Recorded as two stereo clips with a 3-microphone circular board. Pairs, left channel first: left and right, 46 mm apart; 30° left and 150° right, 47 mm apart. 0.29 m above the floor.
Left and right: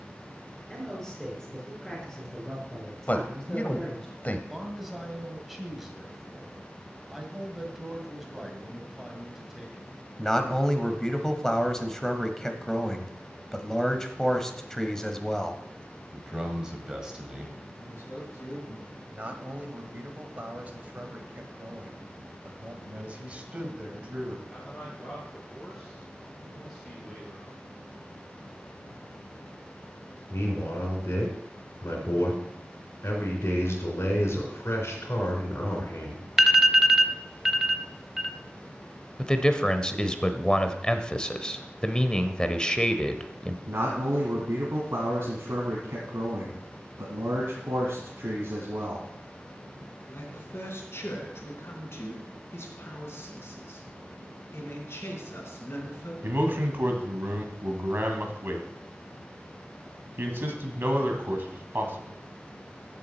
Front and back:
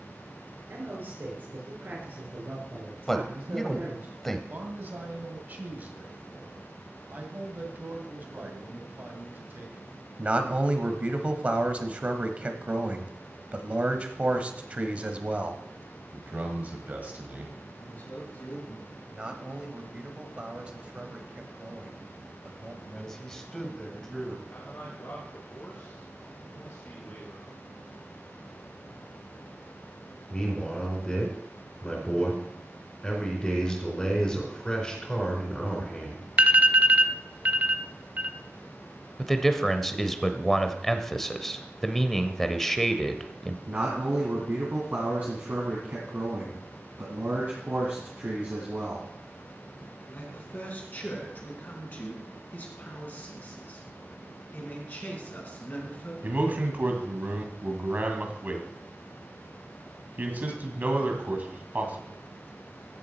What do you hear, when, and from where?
0.7 s a man speaking: 175° left, 4.5 m
3.1 s a man speaking: 105° left, 1.0 m
4.5 s a man speaking: 175° right, 2 m
10.2 s a man speaking: 165° left, 1.2 m
16.1 s a man speaking: 160° right, 1.8 m
17.8 s a man speaking: 60° left, 4.5 m
19.1 s a man speaking: 105° right, 1.6 m
22.8 s a man speaking: 45° right, 1.9 m
24.5 s a man speaking: straight ahead, 4.5 m
30.3 s a man speaking: 100° left, 3.5 m
36.4 s an alarm: 170° right, 0.7 m
39.2 s a man speaking: 95° left, 0.9 m
43.7 s a man speaking: 100° right, 2 m
50.1 s a man speaking: 70° left, 3.5 m
56.2 s a man speaking: 110° right, 2 m